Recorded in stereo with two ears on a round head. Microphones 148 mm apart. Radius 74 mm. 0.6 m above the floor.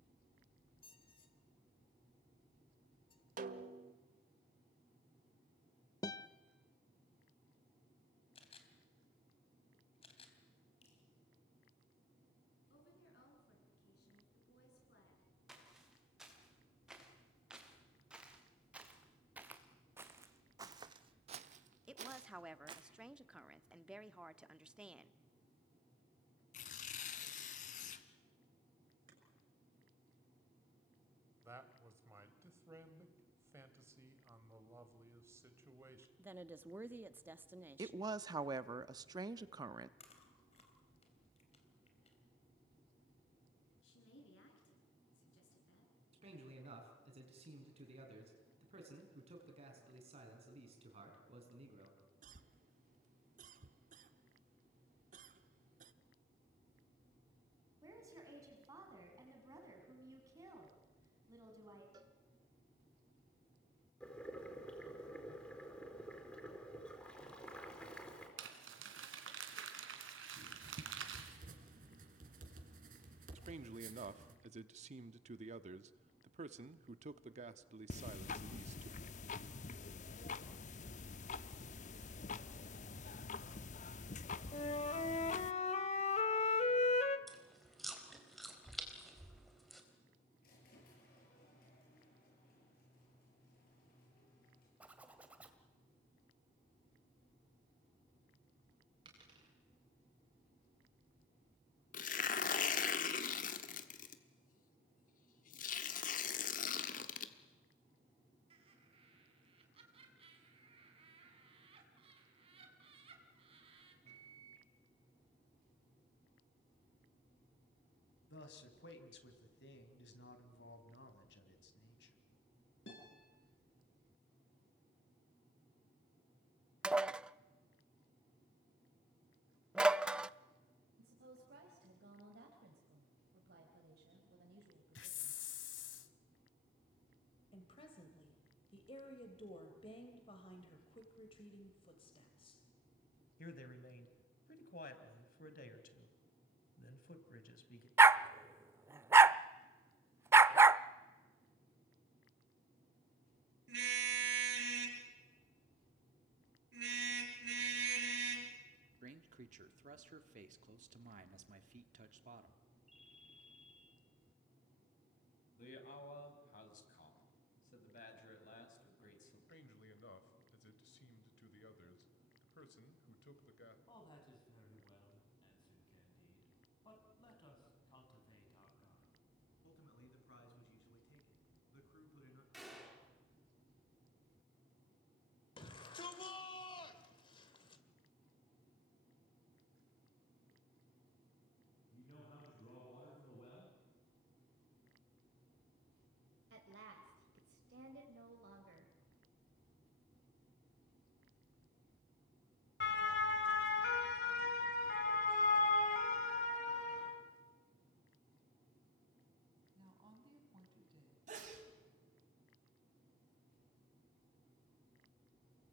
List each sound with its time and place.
0.8 s a squeak: 30° left (ahead or behind), 2.0 m
3.4 s a snare drum: 55° right (ahead or behind), 1.4 m
6.0 s a guitar: 20° left (ahead or behind), 0.8 m
8.3 s a camera shutter: 35° left (ahead or behind), 3 m
10.8 s dripping: 40° left (ahead or behind), 8 m
12.7 s a woman speaking: 70° left (ahead or behind), 9 m
15.5 s footsteps: 5° right (ahead or behind), 7 m; by 22.8 s 25° right (ahead or behind), 1.5 m
21.9 s a woman speaking: 5° right (ahead or behind), 1.0 m
26.5 s tearing paper: 50° left (ahead or behind), 1.5 m
29.1 s chopping: 50° right (ahead or behind), 6.5 m
31.4 s a man speaking: 15° right (ahead or behind), 2.5 m
36.2 s a woman speaking: 10° right (ahead or behind), 0.8 m
37.8 s a woman speaking: 25° right (ahead or behind), 0.7 m
40.0 s chewing: 40° left (ahead or behind), 3.5 m
43.8 s a woman speaking: 75° left (ahead or behind), 9.5 m
46.1 s a man speaking: 40° right (ahead or behind), 6.5 m
52.2 s a cough: 45° right (ahead or behind), 1.4 m
57.8 s a woman speaking: 20° right (ahead or behind), 6 m
61.9 s a cowbell: 25° right (ahead or behind), 1.8 m
64.0 s boiling: 5° left (ahead or behind), 4.5 m
68.4 s crumpling: 85° right, 3 m
70.4 s writing: 50° right (ahead or behind), 3.5 m
73.3 s a man speaking: 45° right (ahead or behind), 1.0 m
77.9 s ticking: 45° left (ahead or behind), 0.6 m
84.5 s a flute: 40° left (ahead or behind), 1.1 m
87.3 s chewing: centre (ahead or behind), 4 m
90.4 s a squeak: 60° left (ahead or behind), 9.5 m
94.8 s a zipper: 10° right (ahead or behind), 2 m
99.0 s a dropped coin: 30° right (ahead or behind), 7.5 m
101.9 s tearing paper: 50° left (ahead or behind), 1.6 m
108.5 s laughter: 35° right (ahead or behind), 5.5 m
114.0 s a microwave: 40° right (ahead or behind), 4 m
118.3 s a man speaking: 75° left (ahead or behind), 3.5 m
122.9 s a guitar: 75° left (ahead or behind), 8.5 m
126.8 s dishes clattering: 5° right (ahead or behind), 0.5 m
131.0 s a woman speaking: 70° right (ahead or behind), 4 m
134.9 s a hiss: 85° left, 1.5 m
137.5 s a woman speaking: 35° left (ahead or behind), 3 m
143.4 s a man speaking: 55° left (ahead or behind), 3 m
148.0 s a dog barking: 15° right (ahead or behind), 0.6 m
153.7 s a car horn: 70° right (ahead or behind), 5.5 m
159.0 s a man speaking: 45° right (ahead or behind), 1.6 m
162.9 s a ringtone: centre (ahead or behind), 9 m
165.6 s a man speaking: 50° left (ahead or behind), 4.5 m
169.5 s a man speaking: 75° left (ahead or behind), 2.5 m
173.9 s a man speaking: 30° left (ahead or behind), 5.5 m
179.6 s a man speaking: 75° left (ahead or behind), 5.5 m
182.5 s a gunshot: centre (ahead or behind), 4.5 m
185.6 s a shout: 30° left (ahead or behind), 2.5 m
191.9 s a man speaking: 35° left (ahead or behind), 7.5 m
196.5 s a woman speaking: 70° right (ahead or behind), 2.5 m
202.8 s a siren: 75° left (ahead or behind), 2.5 m; by 207.1 s 45° left (ahead or behind), 5.5 m
209.8 s a woman speaking: 30° right (ahead or behind), 5 m
211.3 s a sneeze: 45° right (ahead or behind), 4.5 m